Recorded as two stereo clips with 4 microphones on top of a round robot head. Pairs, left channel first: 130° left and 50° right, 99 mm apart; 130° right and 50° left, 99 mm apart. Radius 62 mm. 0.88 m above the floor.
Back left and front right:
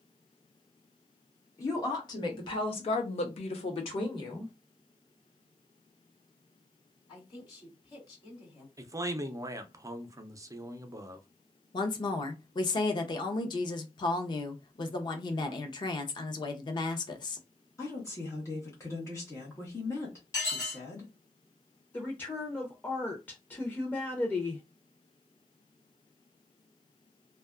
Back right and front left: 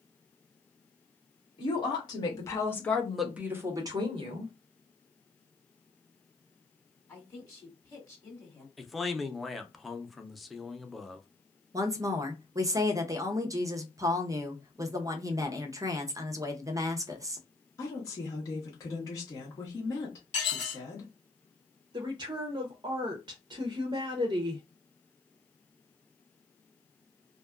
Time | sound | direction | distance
1.6 | a woman speaking | 170° right | 1.5 m
7.1 | a woman speaking | 170° left | 2 m
8.8 | a man speaking | 40° right | 0.5 m
11.7 | a woman speaking | 100° left | 0.6 m
17.8 | a woman speaking | 175° right | 1.1 m
20.3 | dishes clattering | 170° right | 1.3 m
21.9 | a woman speaking | 65° left | 0.6 m